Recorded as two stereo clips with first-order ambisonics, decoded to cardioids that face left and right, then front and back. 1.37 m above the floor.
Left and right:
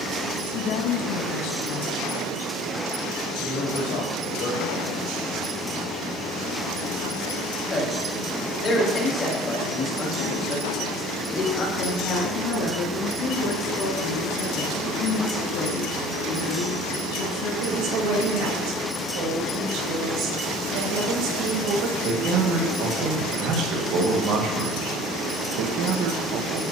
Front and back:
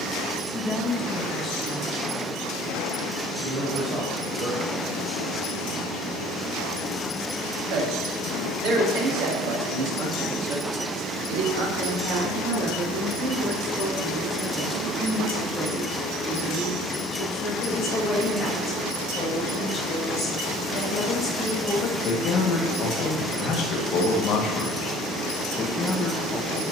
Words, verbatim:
There are ten set questions concerning circumstances. The content can, however, include what's going on in the circumstances. It's a way out, cold and chills, and heavens being over. The gathering of the masterful mushrooms. The gathering of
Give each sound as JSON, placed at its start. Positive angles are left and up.
{"t": 0.5, "sound": "a woman speaking", "azimuth_deg": 70, "distance_m": 1.8}
{"t": 3.2, "sound": "a man speaking", "azimuth_deg": 125, "distance_m": 3.0}
{"t": 7.7, "sound": "a man speaking", "azimuth_deg": 155, "distance_m": 3.0}
{"t": 11.8, "sound": "a woman speaking", "azimuth_deg": 95, "distance_m": 4.0}
{"t": 17.6, "sound": "a woman speaking", "azimuth_deg": -75, "distance_m": 1.7}
{"t": 22.0, "sound": "a man speaking", "azimuth_deg": -50, "distance_m": 1.9}
{"t": 25.6, "sound": "a man speaking", "azimuth_deg": -75, "distance_m": 1.0}